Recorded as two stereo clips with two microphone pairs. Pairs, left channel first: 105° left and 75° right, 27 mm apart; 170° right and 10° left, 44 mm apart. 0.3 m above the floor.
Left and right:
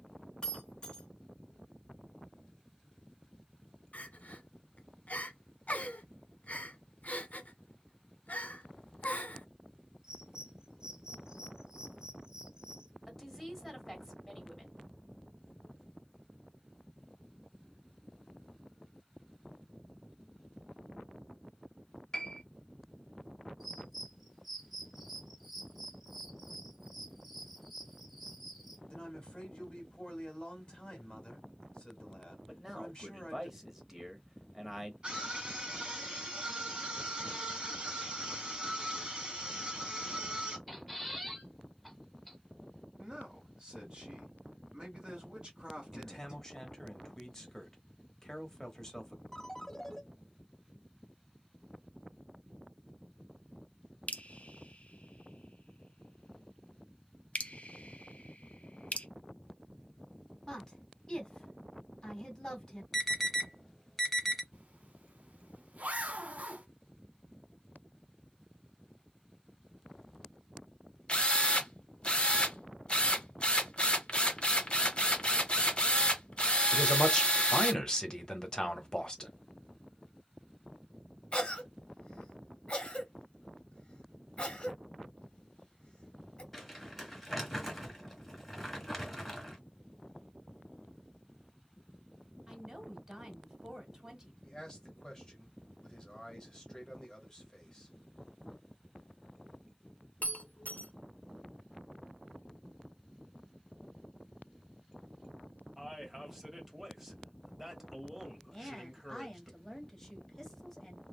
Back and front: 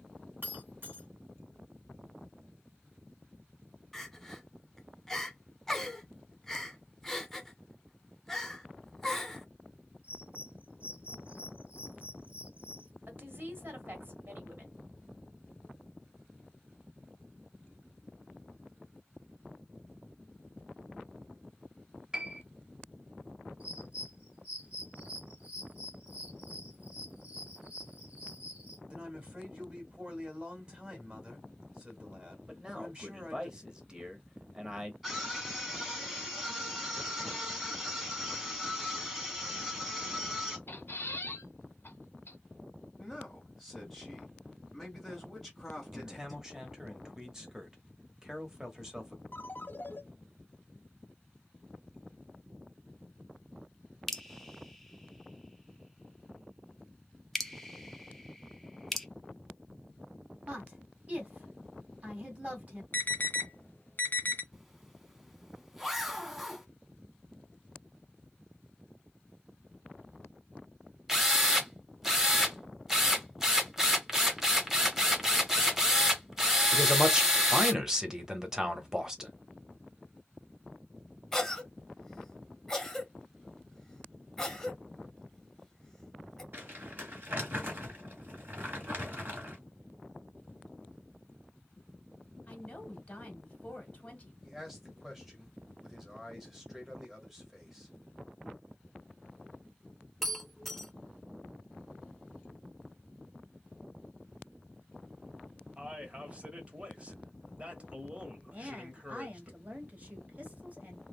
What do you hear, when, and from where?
0.4 s breaking glass: 45° left, 1.4 m
3.9 s crying: 105° left, 0.6 m
10.0 s a bird: 35° right, 0.7 m
13.1 s a woman speaking: 20° left, 1.7 m
22.1 s a piano: 55° left, 1.1 m
23.6 s a bird: 10° left, 1.2 m
28.9 s a man speaking: 60° left, 1.7 m
32.5 s a man speaking: 30° right, 0.9 m
35.0 s a scream: 80° right, 1.8 m
40.7 s a squeak: 165° right, 1.0 m
43.0 s a man speaking: 80° right, 1.9 m
45.9 s a man speaking: 60° left, 1.0 m
49.3 s a ringtone: 175° right, 0.6 m
54.1 s dripping: 100° left, 0.6 m
60.5 s a woman speaking: 45° left, 2 m
62.9 s an alarm: 175° right, 0.7 m
64.5 s a zipper: 75° right, 0.7 m
71.1 s a drill: 85° left, 1.0 m
76.7 s a man speaking: 70° left, 1.1 m
81.3 s a cough: 115° left, 1.1 m
86.5 s crumpling: 15° left, 2 m
92.5 s a woman speaking: 130° right, 1.7 m
94.4 s a man speaking: 80° left, 1.5 m
100.2 s breaking glass: 100° left, 0.7 m
105.8 s a man speaking: 5° right, 1.0 m
108.5 s a woman speaking: 30° left, 1.2 m